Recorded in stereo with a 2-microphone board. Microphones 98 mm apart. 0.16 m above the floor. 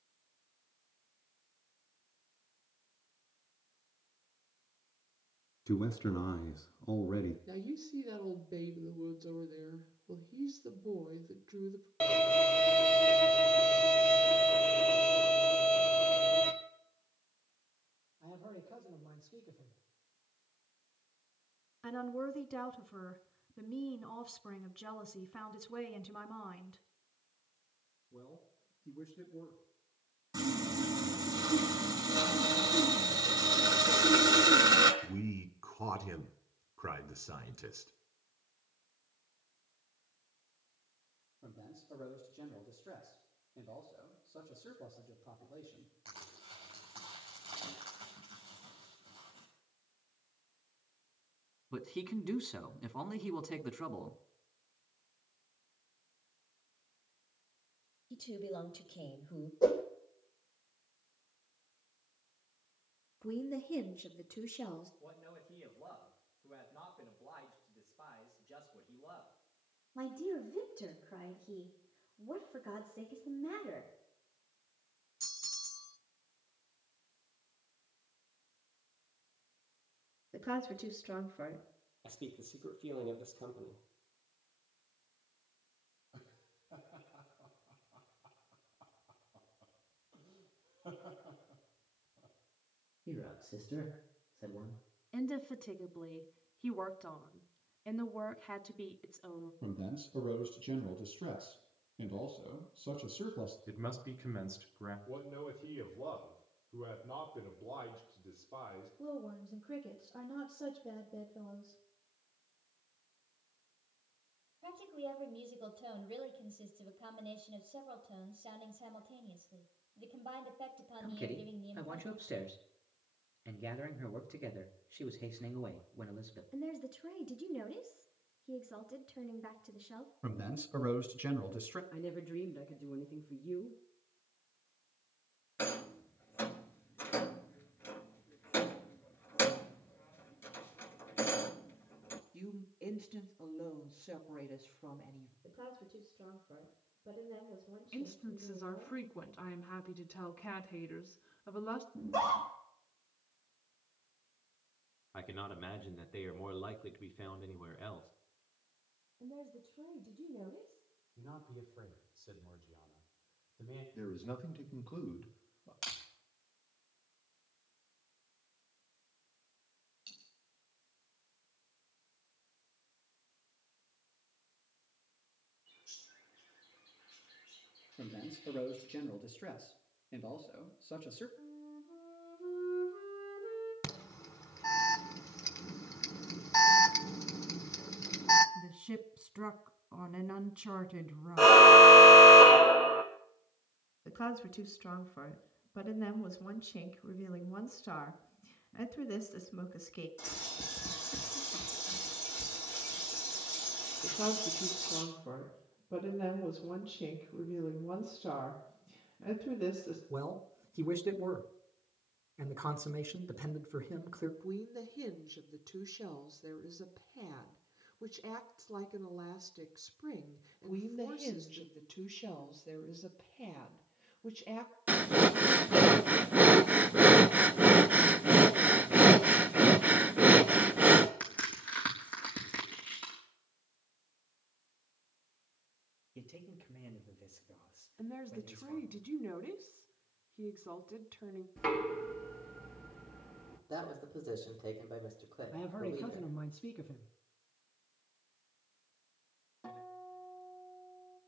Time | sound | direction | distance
5.7 | a man speaking | 40° left (ahead or behind) | 1.5 m
7.5 | a woman speaking | 40° right (ahead or behind) | 2 m
12.0 | a violin | 10° left (ahead or behind) | 1.6 m
18.2 | a man speaking | 35° right (ahead or behind) | 6.5 m
21.8 | a woman speaking | 10° left (ahead or behind) | 1.0 m
28.1 | a man speaking | 25° left (ahead or behind) | 7 m
30.3 | sawing | 40° right (ahead or behind) | 1.5 m
35.0 | a man speaking | 30° right (ahead or behind) | 1.4 m
41.4 | a man speaking | 30° right (ahead or behind) | 6 m
46.0 | crushing | 65° right (ahead or behind) | 6.5 m
51.7 | a man speaking | centre (ahead or behind) | 1.0 m
58.1 | a woman speaking | 45° left (ahead or behind) | 2.5 m
59.6 | a whoosh | 40° left (ahead or behind) | 3 m
63.2 | a woman speaking | 25° left (ahead or behind) | 2.5 m
65.0 | a man speaking | 5° right (ahead or behind) | 8 m
70.0 | a woman speaking | 15° right (ahead or behind) | 8 m
75.2 | a bell | 35° left (ahead or behind) | 1.1 m
80.3 | a woman speaking | 20° right (ahead or behind) | 3 m
82.0 | a man speaking | 70° right (ahead or behind) | 4.5 m
86.1 | laughter | 60° right (ahead or behind) | 8 m
93.1 | a man speaking | 15° right (ahead or behind) | 3.5 m
95.1 | a woman speaking | 10° left (ahead or behind) | 1.0 m
99.6 | a man speaking | 65° right (ahead or behind) | 3 m
103.7 | a man speaking | 25° right (ahead or behind) | 3 m
105.1 | a man speaking | 35° right (ahead or behind) | 5.5 m
109.0 | a woman speaking | 5° right (ahead or behind) | 6 m
114.6 | a woman speaking | 60° right (ahead or behind) | 3.5 m
121.0 | a man speaking | 25° right (ahead or behind) | 3 m
126.5 | a woman speaking | 10° right (ahead or behind) | 2.5 m
130.2 | a man speaking | 20° right (ahead or behind) | 1.7 m
131.9 | a woman speaking | 20° left (ahead or behind) | 2.0 m
135.6 | a rattle | 20° left (ahead or behind) | 1.1 m
142.3 | a woman speaking | 10° right (ahead or behind) | 3 m
145.4 | a woman speaking | 50° right (ahead or behind) | 2.5 m
147.9 | a woman speaking | 20° left (ahead or behind) | 1.7 m
151.9 | a scream | 30° right (ahead or behind) | 3.5 m
155.1 | a man speaking | 15° left (ahead or behind) | 1.0 m
159.2 | a woman speaking | 70° right (ahead or behind) | 5 m
161.2 | a man speaking | 50° right (ahead or behind) | 6.5 m
163.9 | a man speaking | 10° left (ahead or behind) | 3.5 m
165.8 | crushing | 5° left (ahead or behind) | 4.5 m
170.1 | a dropped coin | 65° right (ahead or behind) | 5 m
175.7 | a bird | 15° right (ahead or behind) | 8.5 m
178.0 | a man speaking | 15° left (ahead or behind) | 3.5 m
181.4 | a flute | 65° right (ahead or behind) | 3.5 m
183.8 | an alarm | 35° left (ahead or behind) | 1.1 m
188.6 | a woman speaking | 10° right (ahead or behind) | 1.1 m
191.4 | a car horn | centre (ahead or behind) | 3.5 m
194.1 | a woman speaking | 30° left (ahead or behind) | 1.6 m
200.2 | a bird | 25° left (ahead or behind) | 3.5 m
204.0 | a woman speaking | 5° right (ahead or behind) | 4.5 m
210.1 | a man speaking | 25° right (ahead or behind) | 1.6 m
214.4 | a woman speaking | 40° right (ahead or behind) | 1.5 m
220.6 | a woman speaking | centre (ahead or behind) | 3.5 m
224.9 | breathing | 15° right (ahead or behind) | 0.6 m
231.2 | a crack | 15° left (ahead or behind) | 4 m
236.2 | a man speaking | 15° right (ahead or behind) | 4 m
238.0 | a woman speaking | 15° right (ahead or behind) | 1.3 m
241.6 | knocking | 5° left (ahead or behind) | 2 m
243.7 | a man speaking | 40° right (ahead or behind) | 5 m
245.5 | a man speaking | 15° left (ahead or behind) | 1.4 m
249.6 | a guitar | 10° left (ahead or behind) | 7 m